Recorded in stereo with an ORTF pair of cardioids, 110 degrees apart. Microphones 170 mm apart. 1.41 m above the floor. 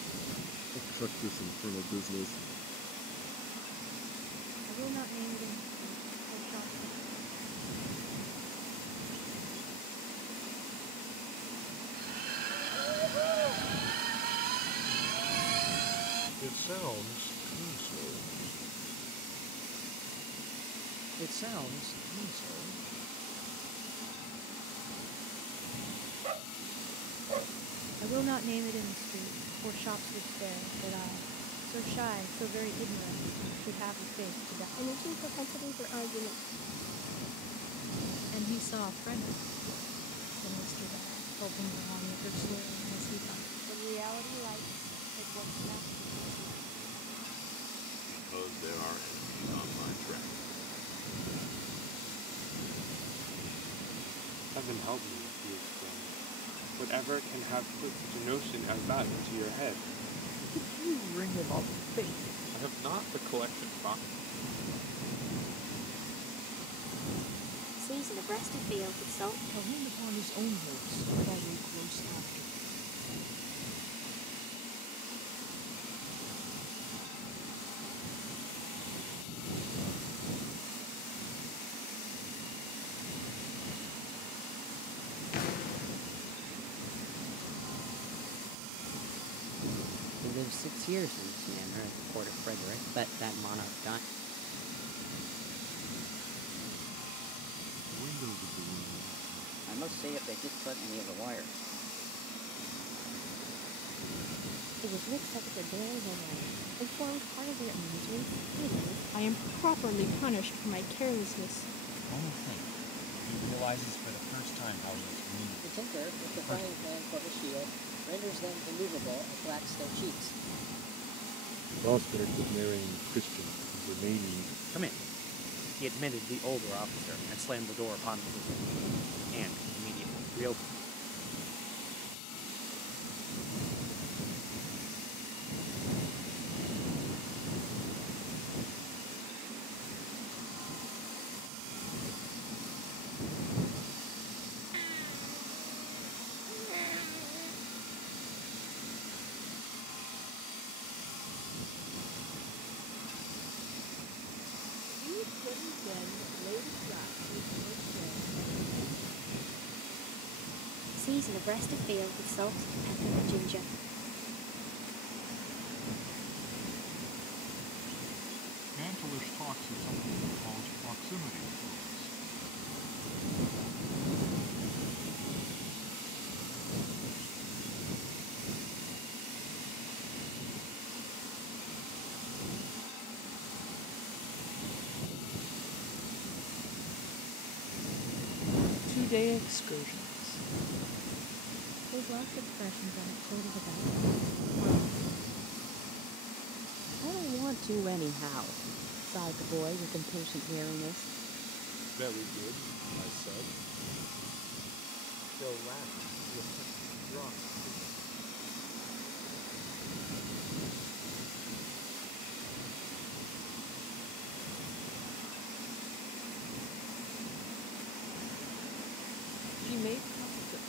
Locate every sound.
0.7 s a man speaking: 15° left
4.7 s a woman speaking: 50° right
11.9 s a splash: 70° right
16.4 s a man speaking: 10° left
21.2 s a man speaking: 25° right
26.2 s a dog barking: 45° right
28.0 s a woman speaking: 50° right
34.8 s a woman speaking: 20° left
38.3 s a woman speaking: 55° left
43.7 s a woman speaking: 65° right
48.1 s a man speaking: 65° left
54.5 s a man speaking: 40° right
60.5 s a man speaking: 10° left
62.5 s a man speaking: 40° right
67.8 s a woman speaking: 5° right
69.5 s a woman speaking: 65° right
85.3 s an explosion: 65° left
90.2 s a man speaking: 60° right
97.9 s a man speaking: 65° right
99.7 s a man speaking: 10° right
104.8 s a woman speaking: 35° right
109.1 s a woman speaking: 40° left
112.1 s a man speaking: 40° left
115.6 s a man speaking: 25° right
121.8 s a man speaking: 70° right
124.7 s a man speaking: straight ahead
144.7 s a baby crying: 30° right
155.0 s a woman speaking: 40° right
161.0 s a woman speaking: 55° right
168.8 s a man speaking: straight ahead
188.9 s a woman speaking: 50° left
191.9 s a woman speaking: 55° right
197.0 s a woman speaking: 25° right
202.0 s a man speaking: 30° right
205.3 s a man speaking: 20° left
219.6 s a woman speaking: 40° left